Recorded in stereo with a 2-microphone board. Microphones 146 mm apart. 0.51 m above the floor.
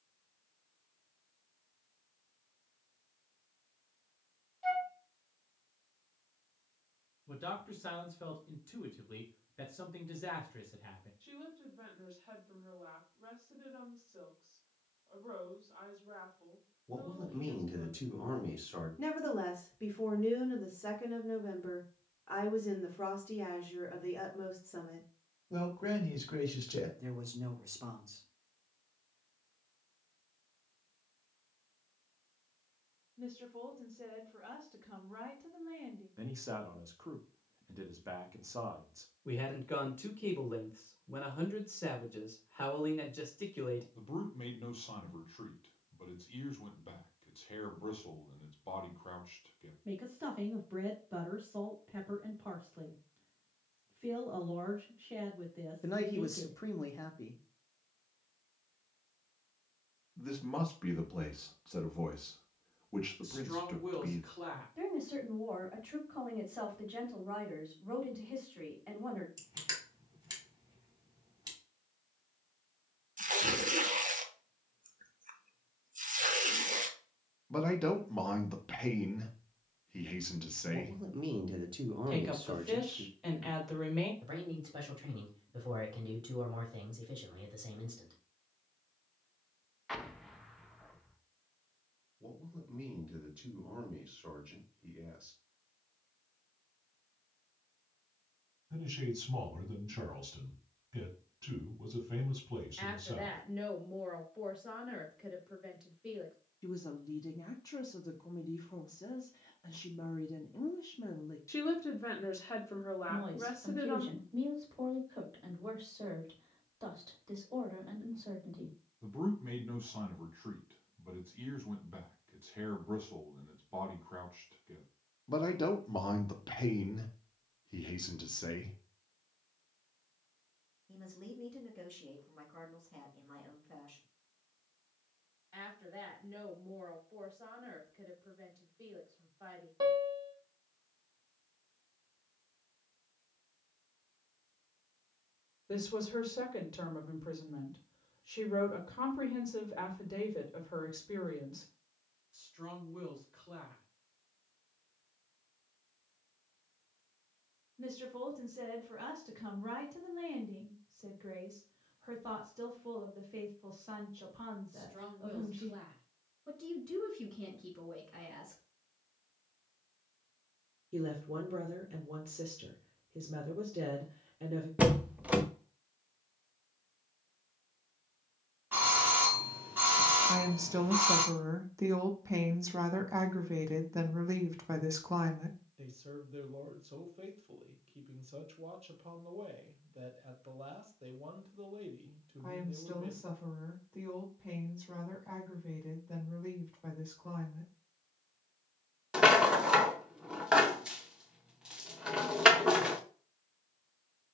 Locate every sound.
4.6 s a flute: centre (ahead or behind), 1.3 m
7.3 s a man speaking: 15° left (ahead or behind), 1.9 m
11.2 s a woman speaking: 30° right (ahead or behind), 2.5 m
16.9 s a man speaking: 20° right (ahead or behind), 2 m
19.0 s a woman speaking: 15° left (ahead or behind), 1.1 m
25.5 s a man speaking: 25° left (ahead or behind), 1.4 m
27.0 s a man speaking: 20° right (ahead or behind), 1.0 m
33.2 s a woman speaking: 15° right (ahead or behind), 1.2 m
36.2 s a man speaking: 20° right (ahead or behind), 0.7 m
39.2 s a man speaking: 15° left (ahead or behind), 1.3 m
44.0 s a man speaking: 40° left (ahead or behind), 1.0 m
49.9 s a woman speaking: 15° right (ahead or behind), 1.8 m
55.8 s a man speaking: 20° left (ahead or behind), 0.7 m
60.2 s a man speaking: 5° left (ahead or behind), 0.9 m
63.2 s a woman speaking: 5° right (ahead or behind), 2.5 m
64.8 s a woman speaking: 10° right (ahead or behind), 2.5 m
69.4 s crushing: 30° right (ahead or behind), 1.5 m
73.2 s tearing paper: 65° right (ahead or behind), 0.5 m
77.5 s a man speaking: 5° left (ahead or behind), 0.8 m
80.7 s a man speaking: 35° right (ahead or behind), 0.8 m
82.1 s a woman speaking: centre (ahead or behind), 1.9 m
84.2 s a man speaking: 30° right (ahead or behind), 1.8 m
89.9 s an explosion: centre (ahead or behind), 0.6 m
92.2 s a man speaking: 10° right (ahead or behind), 2 m
98.7 s a man speaking: 25° right (ahead or behind), 3 m
102.8 s a woman speaking: 5° right (ahead or behind), 1.7 m
106.6 s a woman speaking: 25° left (ahead or behind), 0.7 m
111.5 s a woman speaking: 20° left (ahead or behind), 0.9 m
113.1 s a woman speaking: 25° right (ahead or behind), 2.5 m
119.0 s a man speaking: 15° right (ahead or behind), 1.8 m
125.3 s a man speaking: 30° left (ahead or behind), 0.7 m
130.9 s a woman speaking: 5° left (ahead or behind), 2.5 m
135.5 s a woman speaking: 20° right (ahead or behind), 2.5 m
139.8 s a piano: 30° right (ahead or behind), 0.8 m
145.7 s a woman speaking: 25° left (ahead or behind), 1.4 m
152.3 s a woman speaking: 5° right (ahead or behind), 2 m
157.8 s a woman speaking: 25° right (ahead or behind), 1.8 m
164.7 s a woman speaking: 30° right (ahead or behind), 2 m
166.5 s a woman speaking: 5° left (ahead or behind), 2 m
170.9 s a woman speaking: 50° right (ahead or behind), 1.0 m
174.8 s a door slam: 10° right (ahead or behind), 0.6 m
178.7 s a doorbell: 15° right (ahead or behind), 1.4 m
180.2 s a woman speaking: 20° right (ahead or behind), 0.7 m
185.8 s a man speaking: 45° right (ahead or behind), 1.0 m
192.4 s a woman speaking: 10° right (ahead or behind), 1.9 m
199.1 s a rattle: 5° right (ahead or behind), 0.6 m